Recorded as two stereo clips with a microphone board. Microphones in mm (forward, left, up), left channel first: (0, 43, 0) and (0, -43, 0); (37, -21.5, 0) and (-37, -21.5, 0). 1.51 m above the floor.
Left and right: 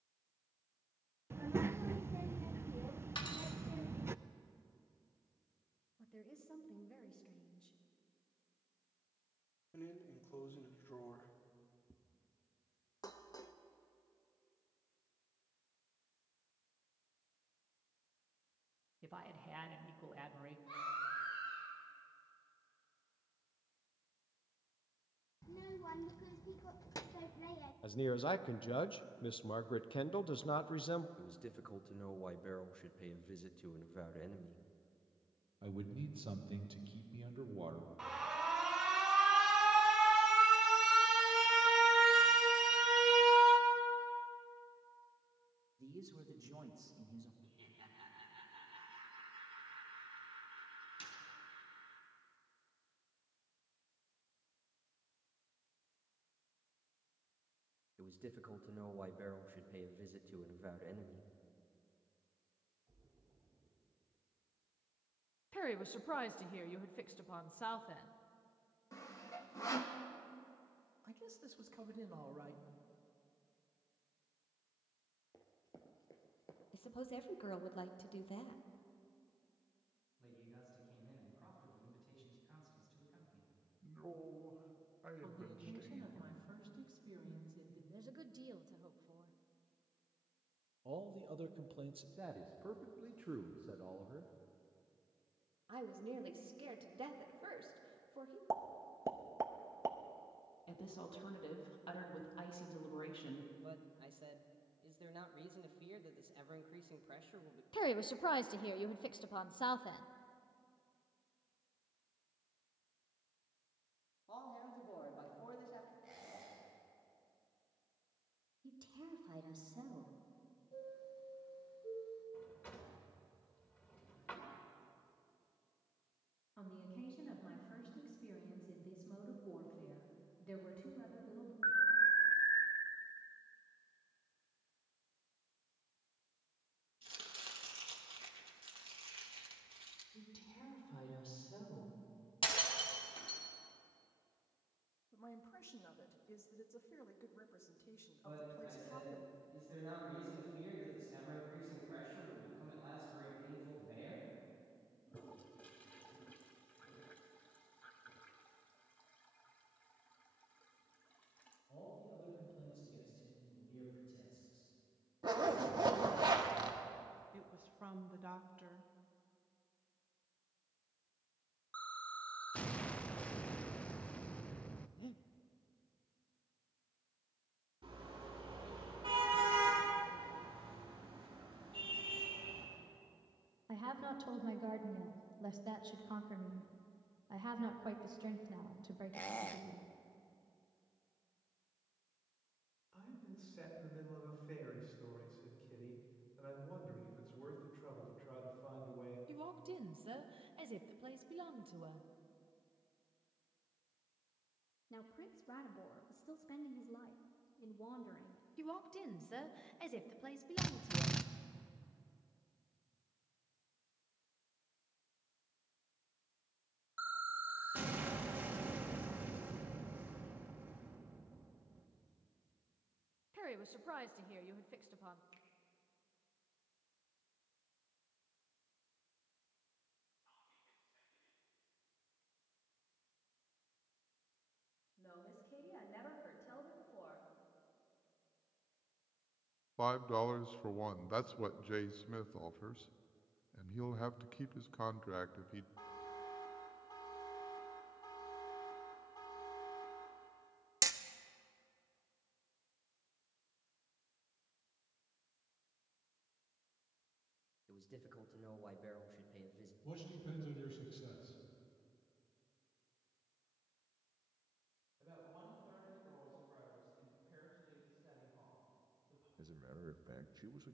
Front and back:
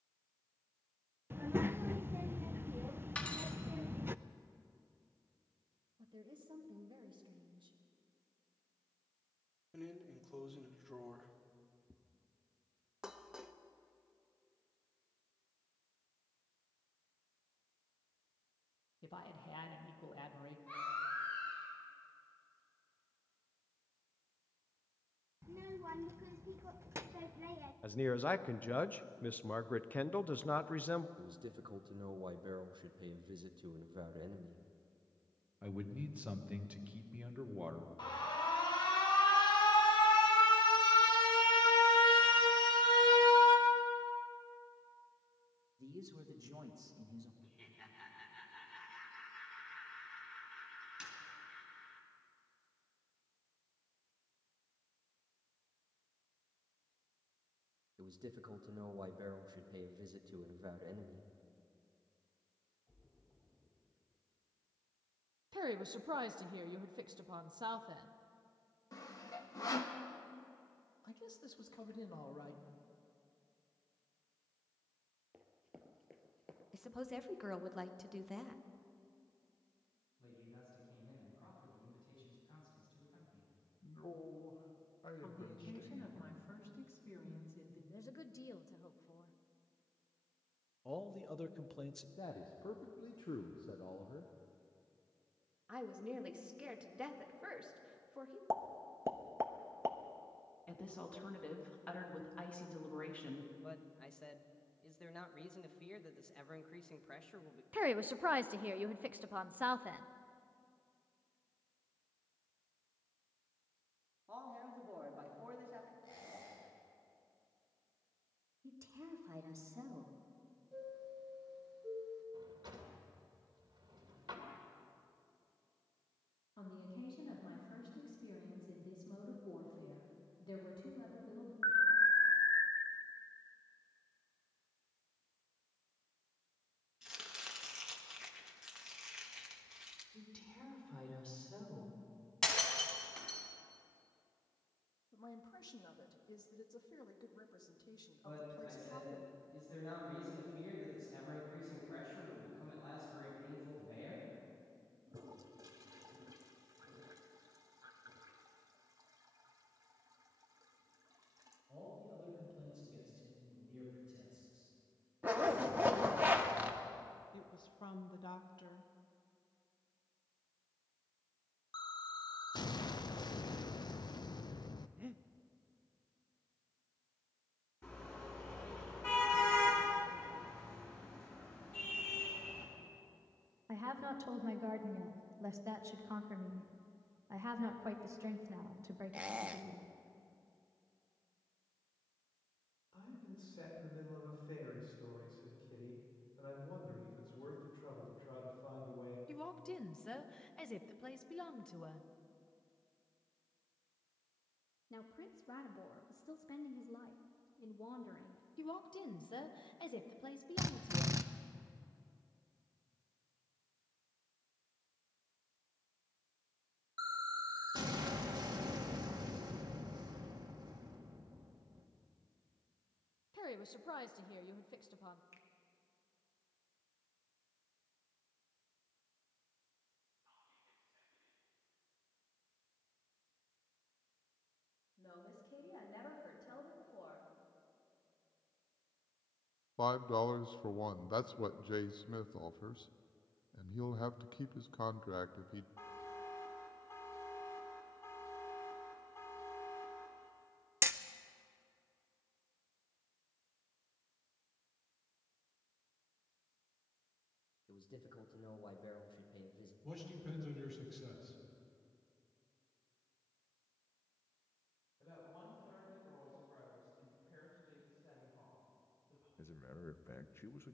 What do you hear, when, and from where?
1.3 s a child speaking: 135° right, 0.5 m
3.1 s cutlery clinking: 70° left, 1.7 m
6.0 s a woman speaking: 170° left, 2.0 m
9.7 s a drawer: 100° left, 1.1 m
13.0 s dishes clattering: 100° left, 0.9 m
19.0 s a man speaking: 15° right, 1.6 m
20.7 s a baby crying: 70° left, 9.5 m
25.4 s a child speaking: 130° left, 0.6 m
27.8 s a man speaking: 65° left, 0.6 m
31.2 s a man speaking: 170° left, 1.0 m
35.6 s a man speaking: 110° right, 1.7 m
38.0 s an alarm: 5° right, 2 m
45.8 s a man speaking: 140° right, 1.9 m
47.4 s laughter: 80° right, 5 m
51.0 s a snare drum: 100° left, 4.5 m
58.0 s a man speaking: 160° right, 1.3 m
62.9 s a splash: 50° right, 5.5 m
65.5 s a woman speaking: 165° left, 0.7 m
68.9 s sawing: 35° left, 1.3 m
71.0 s a man speaking: 30° right, 1.9 m
75.3 s running footsteps: 110° left, 2.5 m; by 76.6 s 65° left, 1.8 m
76.7 s a woman speaking: 95° left, 1.2 m
80.2 s a man speaking: straight ahead, 9 m
83.8 s a man speaking: 15° right, 1.9 m
85.2 s a woman speaking: 60° right, 3.5 m
87.9 s a woman speaking: 50° right, 1.0 m
90.8 s a man speaking: 85° right, 1.1 m
92.2 s a man speaking: 20° right, 1.1 m
95.7 s a woman speaking: 105° right, 1.9 m
98.5 s a pop: 135° right, 1.0 m
100.7 s a woman speaking: 70° left, 2.5 m
103.6 s a man speaking: 80° right, 1.3 m
107.7 s a woman speaking: 110° left, 0.6 m
114.3 s a man speaking: 115° left, 3 m
116.0 s a squeak: 10° right, 7.5 m
118.6 s a woman speaking: 130° right, 2 m
120.7 s a chime: 95° left, 4 m
122.3 s a drawer: 160° left, 3 m
126.6 s a woman speaking: 15° left, 3 m
131.6 s an alarm: 45° left, 2 m
137.0 s chopping: 100° right, 1.9 m
140.1 s a woman speaking: 75° left, 4.5 m
142.4 s breaking glass: 80° left, 4 m
145.1 s a woman speaking: 30° left, 1.8 m
148.2 s a man speaking: 30° right, 9 m
155.1 s a toilet flushing: 160° left, 2.0 m
161.7 s a man speaking: 100° left, 8.5 m
165.2 s a zipper: 115° right, 1.6 m
167.3 s a woman speaking: 20° right, 1.2 m
171.7 s an explosion: 15° left, 0.6 m
175.0 s breathing: 110° left, 0.6 m
177.8 s a car horn: 65° right, 6.5 m
183.7 s a woman speaking: 130° right, 1.7 m
189.1 s a squeak: 130° left, 0.9 m
192.9 s a man speaking: 10° left, 5.5 m
199.3 s a woman speaking: 80° right, 1.2 m
204.9 s a woman speaking: 40° left, 0.8 m
208.6 s a woman speaking: 5° left, 1.1 m
210.6 s a drill: 170° left, 0.6 m
217.0 s an explosion: 160° right, 1.9 m
223.3 s a woman speaking: 20° right, 0.9 m
225.3 s a finger snap: 130° right, 1.4 m
230.2 s whispering: 135° left, 3 m
235.0 s a woman speaking: 30° left, 3 m
239.8 s a man speaking: 10° left, 0.5 m
245.8 s a buzzer: 50° left, 2.5 m
250.8 s hammering: 130° right, 0.6 m
257.7 s a man speaking: straight ahead, 1.5 m
259.8 s a man speaking: 90° left, 5 m
265.0 s a woman speaking: 25° right, 6.5 m
269.4 s a man speaking: 55° right, 0.8 m